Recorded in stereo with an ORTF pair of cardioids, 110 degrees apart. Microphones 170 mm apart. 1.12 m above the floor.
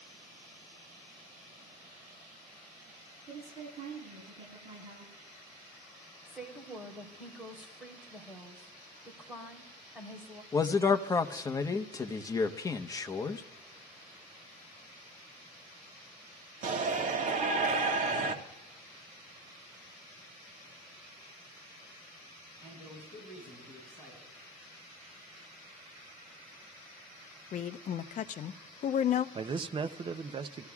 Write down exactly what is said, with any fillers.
It is very kind of you to think of my health. Say the word and he goes free to the hills, the climb, and his look. Was it our proximity to these European shores? Reed and McCutcheon, who were no... By this method of investigation,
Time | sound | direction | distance
3.3 | a woman speaking | 30° right | 9.5 m
6.3 | a woman speaking | 5° right | 3.5 m
10.5 | a man speaking | 20° left | 1.1 m
16.6 | a shout | 50° right | 2 m
22.6 | a man speaking | 10° right | 8.5 m
27.5 | a woman speaking | 45° left | 0.7 m
29.4 | a man speaking | 30° right | 0.7 m